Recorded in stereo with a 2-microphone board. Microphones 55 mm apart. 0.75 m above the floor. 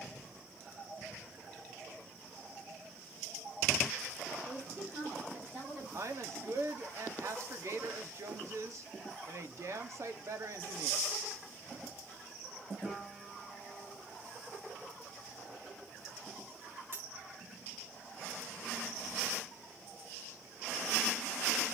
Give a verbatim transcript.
I'm as good an aspergator as Jones is, and a damn sight better engineer.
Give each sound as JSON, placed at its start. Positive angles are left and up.
{"t": 4.4, "sound": "a woman speaking", "side_deg": -40, "distance_m": 6.5}
{"t": 5.9, "sound": "a woman speaking", "side_deg": -60, "distance_m": 1.0}
{"t": 12.8, "sound": "a piano", "side_deg": -20, "distance_m": 6.5}
{"t": 16.9, "sound": "a dropped coin", "side_deg": -45, "distance_m": 1.5}